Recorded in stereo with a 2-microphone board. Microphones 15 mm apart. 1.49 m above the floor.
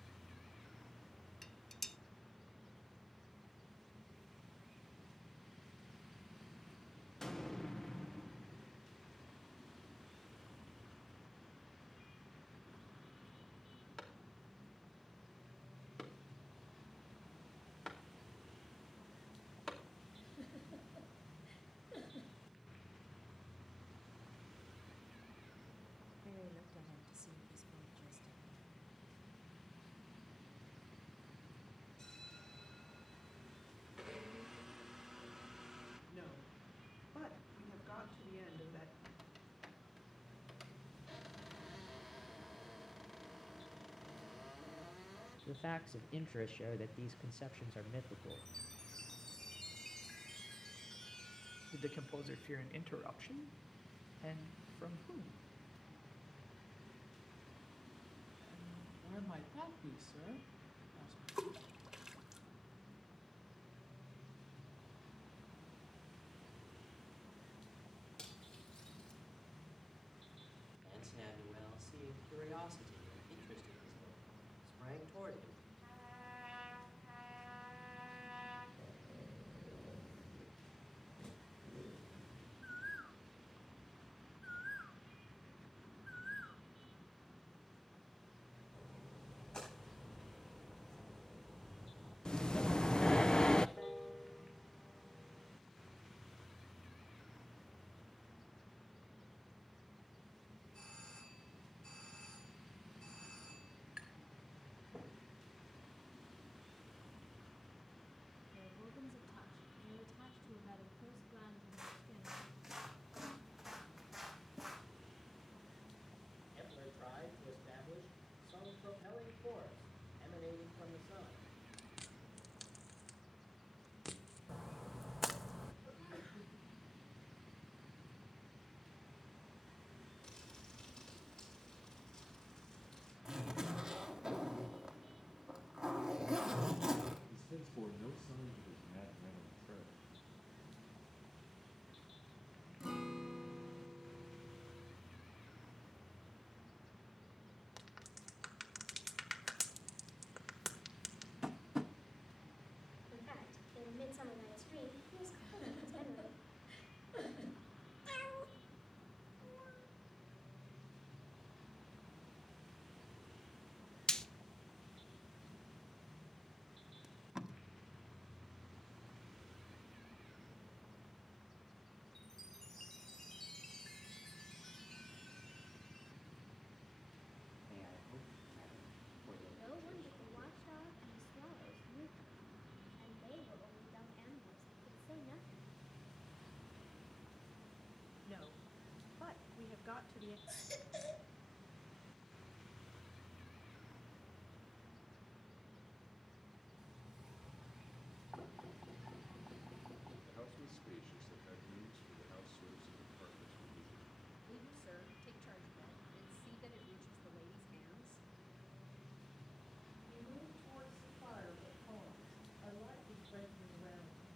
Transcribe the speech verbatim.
Very reluctant to see this one just No, but we have got to the end of that. The facts of interest show that these conceptions are mythical. Did the composer fear an interruption? And from whom? And where might that be, sir? Anson Abuel, seeing curiosity and interest in his book, sprang toward him. Tried to establish some propelling force emanating from the sun. He sends for no signs of his mathematical treasure. In Midsummer Night's Dream, he was kind of general. May I hope for the no wonderful watchdog and the swallows knew them, and they were only dumb animals that could say nothing. No, but we have got to the end. The house was spacious and had rooms for the house serfs and apartments for needed. Will you, sir, take charge of that and see that it reaches the lady's hands? We moved towards the fire of the poems. I like these breaking around.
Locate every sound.
1.4 s dishes clattering: 20° left (ahead or behind), 0.5 m
7.2 s an explosion: 30° left (ahead or behind), 1.0 m
14.0 s a clap: 35° left (ahead or behind), 2.5 m
20.1 s a giggle: 35° left (ahead or behind), 4 m
26.2 s a woman speaking: 50° right (ahead or behind), 1.3 m
32.0 s a bell: 50° left (ahead or behind), 4 m
34.0 s a blender: 25° right (ahead or behind), 1.1 m
36.1 s a woman speaking: 65° left (ahead or behind), 3.5 m
39.0 s a squeak: 5° right (ahead or behind), 1.7 m
45.5 s a man speaking: 65° left (ahead or behind), 0.5 m
48.3 s a chime: 50° left (ahead or behind), 2.5 m
51.7 s a man speaking: 75° left (ahead or behind), 1.1 m
58.4 s a woman speaking: 30° right (ahead or behind), 2.5 m
61.3 s a splash: 30° right (ahead or behind), 1.4 m
68.2 s cutlery clinking: 80° left, 3.5 m
70.8 s a man speaking: 20° right (ahead or behind), 3.5 m
75.8 s a trumpet: 55° right (ahead or behind), 4 m
78.8 s a zipper: 75° left (ahead or behind), 9.5 m
82.6 s a bird: centre (ahead or behind), 0.5 m
88.7 s a splash: 65° left (ahead or behind), 9.5 m
92.2 s breathing: 60° left (ahead or behind), 0.5 m
93.8 s a piano: 80° left, 8 m
100.7 s a doorbell: 85° left, 9 m
104.0 s tapping: 50° right (ahead or behind), 3.5 m
108.5 s a woman speaking: 20° left (ahead or behind), 2.5 m
111.7 s footsteps: 25° right (ahead or behind), 4.5 m; by 114.8 s centre (ahead or behind), 4 m
116.5 s a man speaking: 30° left (ahead or behind), 4.5 m
121.7 s chewing: 10° left (ahead or behind), 1.1 m
124.5 s a splash: 5° right (ahead or behind), 0.9 m
125.8 s a sneeze: 90° left, 9.5 m
130.2 s crumpling: 60° left (ahead or behind), 8 m
133.2 s a zipper: 40° right (ahead or behind), 3 m
137.3 s a man speaking: 80° left, 1.7 m
142.8 s a guitar: 35° right (ahead or behind), 1.3 m
147.8 s a crack: 5° right (ahead or behind), 1.2 m
151.4 s tapping: 25° right (ahead or behind), 0.8 m
153.1 s a woman speaking: 50° left (ahead or behind), 4.5 m
155.4 s a giggle: 65° left (ahead or behind), 7 m
158.1 s a cat meowing: 70° left (ahead or behind), 2 m
164.1 s frying: 50° left (ahead or behind), 0.6 m
167.0 s tape being pulled: 30° right (ahead or behind), 1.1 m
172.2 s a chime: 35° left (ahead or behind), 2.5 m
177.6 s a man speaking: 80° left, 3 m
179.5 s a woman speaking: 60° left (ahead or behind), 2.5 m
188.2 s a woman speaking: 25° left (ahead or behind), 1.6 m
190.5 s a baby crying: 15° left (ahead or behind), 1.6 m
196.8 s knocking: 45° right (ahead or behind), 7 m
200.3 s a man speaking: 60° left (ahead or behind), 2.5 m
204.5 s a woman speaking: 85° left, 1.9 m
210.1 s a woman speaking: 60° left (ahead or behind), 9 m